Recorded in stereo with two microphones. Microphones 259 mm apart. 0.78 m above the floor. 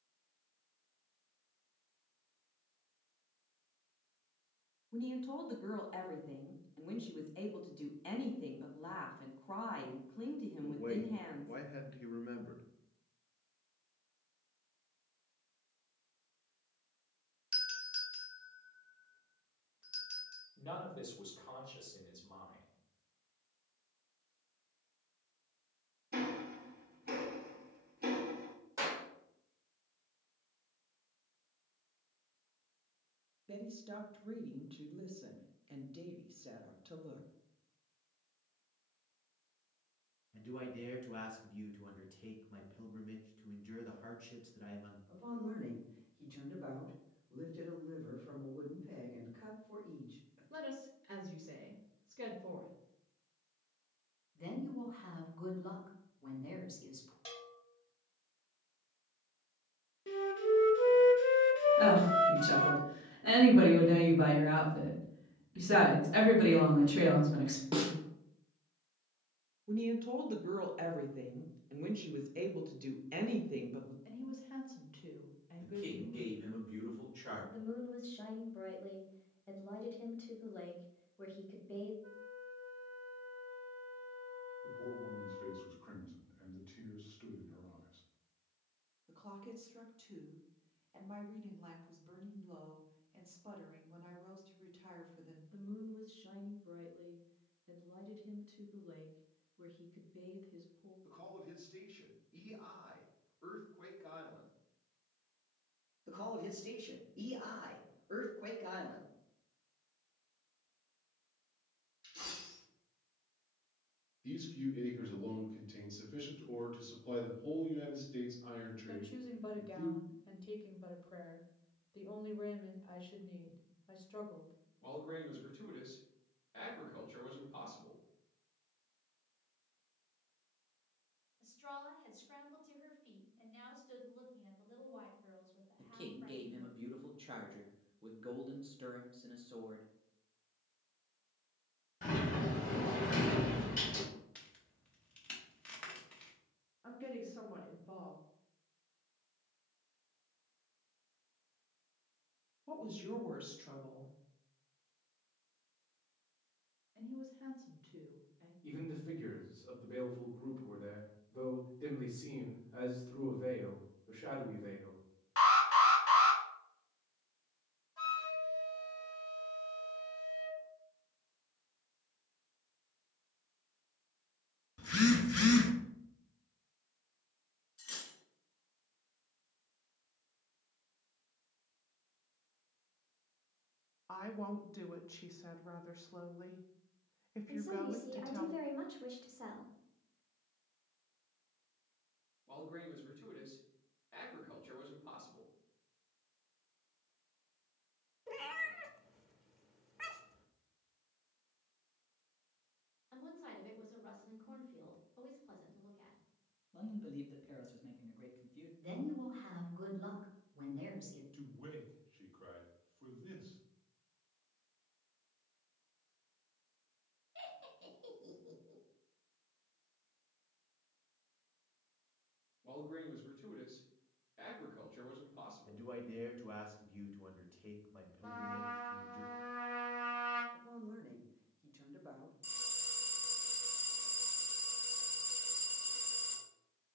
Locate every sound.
4.9 s a woman speaking: 20° left (ahead or behind), 1.0 m
10.6 s a man speaking: 40° left (ahead or behind), 0.5 m
17.5 s a doorbell: 5° right (ahead or behind), 0.9 m
20.6 s a man speaking: 20° left (ahead or behind), 1.8 m
26.1 s ticking: 40° right (ahead or behind), 0.7 m
28.8 s a clap: 15° right (ahead or behind), 2 m
33.5 s a woman speaking: 20° right (ahead or behind), 0.6 m
40.3 s a man speaking: 30° left (ahead or behind), 1.0 m
45.1 s a woman speaking: 20° right (ahead or behind), 2.0 m
50.5 s a woman speaking: 45° right (ahead or behind), 0.6 m
54.4 s a woman speaking: 35° left (ahead or behind), 1.3 m
57.2 s a bell: 20° left (ahead or behind), 1.0 m
60.1 s a flute: 45° left (ahead or behind), 0.5 m
61.8 s a woman speaking: 65° right (ahead or behind), 1.6 m
67.7 s a snare drum: 20° right (ahead or behind), 0.8 m
69.7 s a woman speaking: 35° right (ahead or behind), 0.6 m
74.0 s a woman speaking: 30° left (ahead or behind), 0.9 m
75.6 s a man speaking: 5° right (ahead or behind), 2.5 m
77.5 s a woman speaking: 10° left (ahead or behind), 0.9 m
82.0 s a flute: 65° right (ahead or behind), 0.5 m
84.6 s a man speaking: 5° left (ahead or behind), 2 m
89.1 s a woman speaking: 25° right (ahead or behind), 1.2 m
95.5 s a woman speaking: 60° right (ahead or behind), 1.2 m
101.0 s a man speaking: 5° right (ahead or behind), 1.6 m
106.1 s a man speaking: 30° right (ahead or behind), 1.4 m
112.0 s a dropped coin: 20° right (ahead or behind), 1.8 m
114.2 s a man speaking: 30° left (ahead or behind), 2 m
118.9 s a woman speaking: 20° left (ahead or behind), 0.7 m
124.8 s a man speaking: 25° left (ahead or behind), 1.8 m
131.4 s a woman speaking: 25° left (ahead or behind), 1.6 m
135.8 s a man speaking: 20° right (ahead or behind), 0.6 m
142.0 s a sliding door: 30° left (ahead or behind), 1.4 m
144.3 s a crack: 5° left (ahead or behind), 0.9 m
146.8 s a woman speaking: 5° left (ahead or behind), 0.9 m
152.7 s a woman speaking: 5° right (ahead or behind), 1.2 m
156.9 s a woman speaking: 40° right (ahead or behind), 1.3 m
158.6 s a man speaking: 10° left (ahead or behind), 1.8 m
165.4 s an alarm: 60° left (ahead or behind), 0.8 m
168.0 s a flute: 15° left (ahead or behind), 2.5 m
174.8 s a phone buzzing: 65° left (ahead or behind), 0.6 m
177.8 s cutlery clinking: 60° left (ahead or behind), 0.6 m
184.1 s a woman speaking: 10° left (ahead or behind), 0.5 m
187.5 s a woman speaking: 15° right (ahead or behind), 0.7 m
192.5 s a man speaking: 5° left (ahead or behind), 1.5 m
198.3 s a cat meowing: centre (ahead or behind), 0.5 m
203.1 s a woman speaking: 5° left (ahead or behind), 2.5 m
206.7 s a man speaking: 25° left (ahead or behind), 1.0 m
208.8 s a woman speaking: 50° right (ahead or behind), 1.5 m
211.3 s a man speaking: 20° right (ahead or behind), 1.2 m
217.3 s laughter: 50° right (ahead or behind), 1.0 m
222.6 s a man speaking: 35° left (ahead or behind), 2 m
225.7 s a man speaking: 5° left (ahead or behind), 0.6 m
228.2 s a trumpet: 5° right (ahead or behind), 2 m
230.5 s a woman speaking: 10° right (ahead or behind), 0.7 m
232.4 s a bell: 10° right (ahead or behind), 1.0 m